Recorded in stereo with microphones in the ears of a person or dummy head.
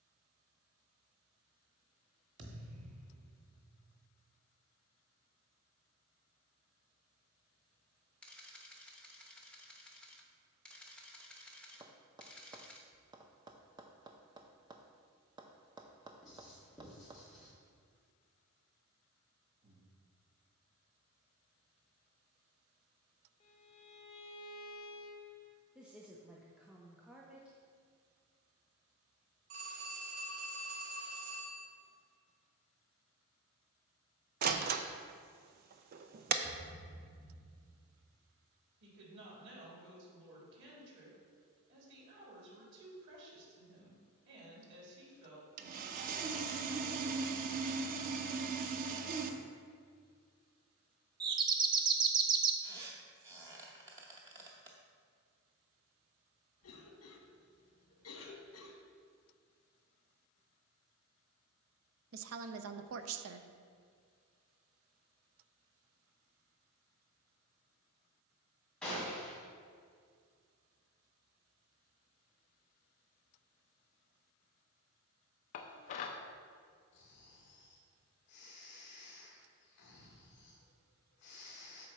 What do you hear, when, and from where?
2.4 s a thud: 45° right (ahead or behind), 1.5 m
8.2 s a camera shutter: 10° left (ahead or behind), 0.7 m
11.8 s tapping: 20° right (ahead or behind), 0.6 m
16.2 s writing: centre (ahead or behind), 1.9 m
19.6 s breathing: 45° right (ahead or behind), 2 m
23.4 s a violin: 35° left (ahead or behind), 0.8 m
25.8 s a woman speaking: 5° right (ahead or behind), 0.8 m
29.5 s a phone ringing: 60° right (ahead or behind), 2.5 m
34.4 s a door slam: 45° right (ahead or behind), 0.5 m
36.4 s a thud: 20° right (ahead or behind), 0.8 m
38.8 s a woman speaking: 65° right (ahead or behind), 3 m
45.6 s sawing: 50° right (ahead or behind), 0.7 m
51.2 s a doorbell: 20° right (ahead or behind), 0.7 m
52.6 s a squeak: 20° right (ahead or behind), 0.9 m
56.6 s a cough: 80° left, 1.5 m
62.1 s a woman speaking: 75° right (ahead or behind), 0.7 m
68.8 s a gunshot: 5° left (ahead or behind), 2 m
75.5 s dishes clattering: 40° left (ahead or behind), 0.7 m
76.9 s snoring: 60° left (ahead or behind), 1.5 m